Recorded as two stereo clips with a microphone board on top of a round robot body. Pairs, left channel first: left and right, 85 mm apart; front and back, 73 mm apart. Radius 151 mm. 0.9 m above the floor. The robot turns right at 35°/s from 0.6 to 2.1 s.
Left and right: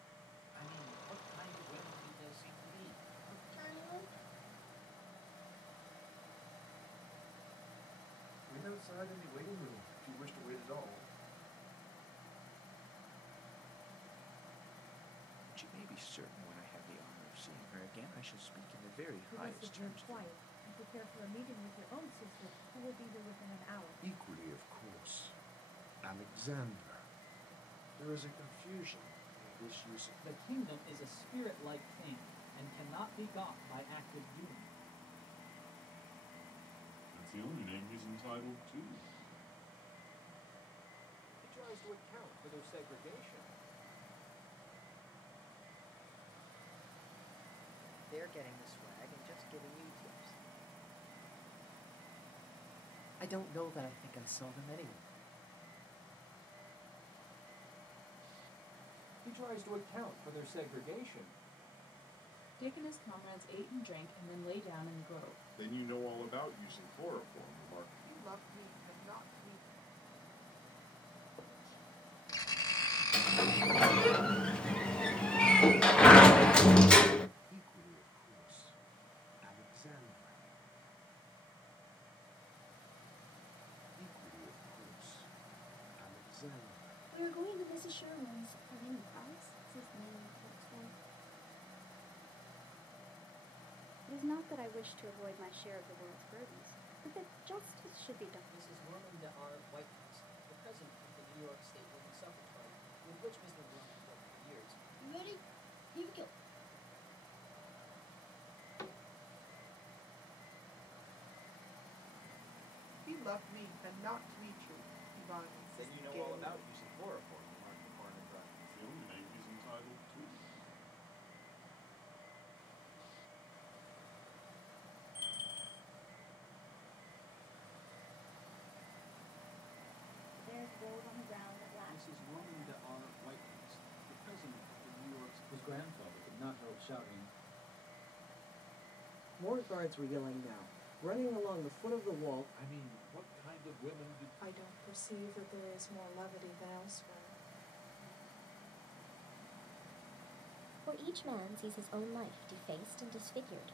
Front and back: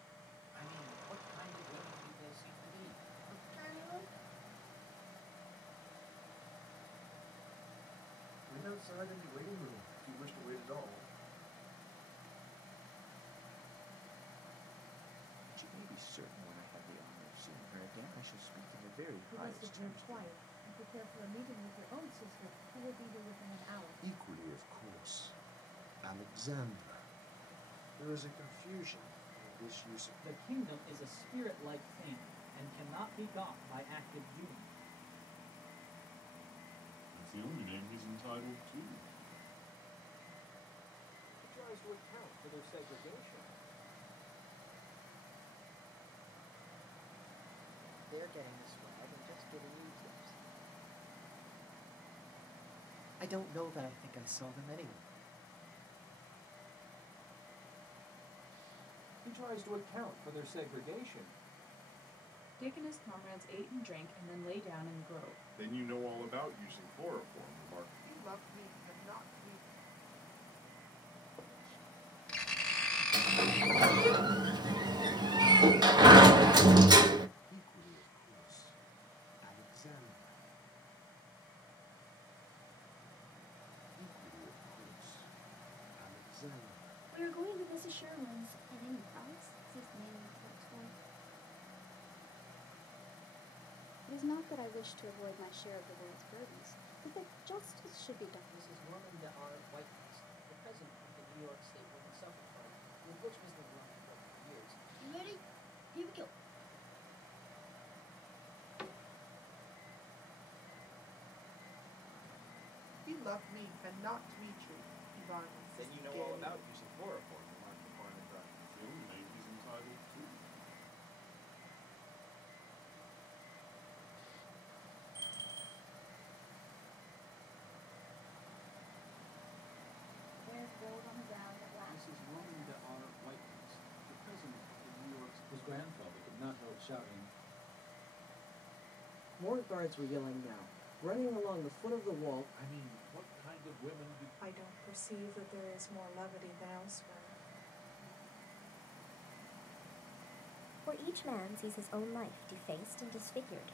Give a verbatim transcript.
I mean, what kind of women do they seem to be? Um, Wait outside in the waiting room if you wish to wait at all. But you may be certain when I have the honor of seeing her again, I shall speak in the very highest terms. You must be quiet and prepare for a meeting with your own sister, who will be here within an hour. Equally, of course. Alexandra. There is a confusion in this use of... The kingdom is a spirit-like thing, and cannot be got by active viewing. That's the only name he's entitled to. He tries to account for their segregation. They're getting the swag and just giving me gifts. I don't know that I think I saw them anyway. He tries to account for their segregation. Dick and his comrades ate and drank and then lay down in the grove. Then you know all about using chloroform, remarked. He loved me, but not me. Equally, of course, Alexandra. Equally, of course, Alexandra. We are going to visit Sherman's. Have any price? Says Mary Clarksville. It is not that I wish to avoid my share of the world's burdens, but that justice should be done. Missus Norman de R. Whitehouse, the president of the New York State Women's Suffrage Party, with which Mister Norman worked for years. You ready? Here we go. He loved me and not to meet you, Yvonne. Then you know all about using chloroform, remarked the foreign driver. The only name he's entitled to. There's gold on the ground at last. Missus Norman de R. Whitehouse, the president of the New York State. His grandfather could not help shouting. More guards were yelling now, running along the foot of the wall. I mean, what kind of women do... I don't perceive that there is more levity than elsewhere. For each man sees his own life defaced and disfigured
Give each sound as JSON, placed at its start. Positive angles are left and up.
{"t": 0.5, "sound": "a man speaking", "azimuth_deg": 120, "distance_m": 1.9}
{"t": 3.5, "sound": "a child speaking", "azimuth_deg": 125, "distance_m": 1.1}
{"t": 8.5, "sound": "a man speaking", "azimuth_deg": 175, "distance_m": 1.8}
{"t": 15.5, "sound": "a man speaking", "azimuth_deg": 180, "distance_m": 0.6}
{"t": 19.3, "sound": "a woman speaking", "azimuth_deg": 150, "distance_m": 0.6}
{"t": 24.0, "sound": "a man speaking", "azimuth_deg": -160, "distance_m": 0.6}
{"t": 28.0, "sound": "a man speaking", "azimuth_deg": -155, "distance_m": 1.1}
{"t": 30.2, "sound": "a man speaking", "azimuth_deg": 140, "distance_m": 0.9}
{"t": 37.1, "sound": "a man speaking", "azimuth_deg": 170, "distance_m": 1.8}
{"t": 41.4, "sound": "a man speaking", "azimuth_deg": 15, "distance_m": 0.7}
{"t": 48.1, "sound": "a man speaking", "azimuth_deg": 175, "distance_m": 0.5}
{"t": 53.2, "sound": "a man speaking", "azimuth_deg": 135, "distance_m": 0.7}
{"t": 59.2, "sound": "a man speaking", "azimuth_deg": -150, "distance_m": 1.2}
{"t": 62.6, "sound": "a woman speaking", "azimuth_deg": 100, "distance_m": 1.0}
{"t": 65.6, "sound": "a man speaking", "azimuth_deg": 120, "distance_m": 1.0}
{"t": 68.0, "sound": "a woman speaking", "azimuth_deg": -130, "distance_m": 1.1}
{"t": 69.8, "sound": "writing", "azimuth_deg": 75, "distance_m": 1.0}
{"t": 73.1, "sound": "a sliding door", "azimuth_deg": 170, "distance_m": 0.6}
{"t": 77.5, "sound": "a man speaking", "azimuth_deg": -15, "distance_m": 0.8}
{"t": 84.0, "sound": "a man speaking", "azimuth_deg": 175, "distance_m": 1.3}
{"t": 87.1, "sound": "a woman speaking", "azimuth_deg": 115, "distance_m": 1.1}
{"t": 88.7, "sound": "a woman speaking", "azimuth_deg": 110, "distance_m": 0.8}
{"t": 94.1, "sound": "a woman speaking", "azimuth_deg": -15, "distance_m": 0.5}
{"t": 98.5, "sound": "a man speaking", "azimuth_deg": 180, "distance_m": 1.8}
{"t": 105.0, "sound": "a child speaking", "azimuth_deg": 100, "distance_m": 1.5}
{"t": 108.8, "sound": "a cupboard door", "azimuth_deg": 110, "distance_m": 1.0}
{"t": 113.1, "sound": "a woman speaking", "azimuth_deg": -145, "distance_m": 1.4}
{"t": 115.8, "sound": "a man speaking", "azimuth_deg": -140, "distance_m": 1.3}
{"t": 118.5, "sound": "a man speaking", "azimuth_deg": -170, "distance_m": 1.5}
{"t": 125.2, "sound": "a bell", "azimuth_deg": -155, "distance_m": 0.9}
{"t": 130.3, "sound": "a woman speaking", "azimuth_deg": -175, "distance_m": 1.1}
{"t": 131.9, "sound": "a man speaking", "azimuth_deg": 175, "distance_m": 2.0}
{"t": 135.5, "sound": "a man speaking", "azimuth_deg": -165, "distance_m": 1.4}
{"t": 139.4, "sound": "a woman speaking", "azimuth_deg": 40, "distance_m": 0.7}
{"t": 142.5, "sound": "a man speaking", "azimuth_deg": -175, "distance_m": 1.2}
{"t": 144.4, "sound": "a woman speaking", "azimuth_deg": 125, "distance_m": 1.3}
{"t": 150.9, "sound": "a woman speaking", "azimuth_deg": -60, "distance_m": 0.5}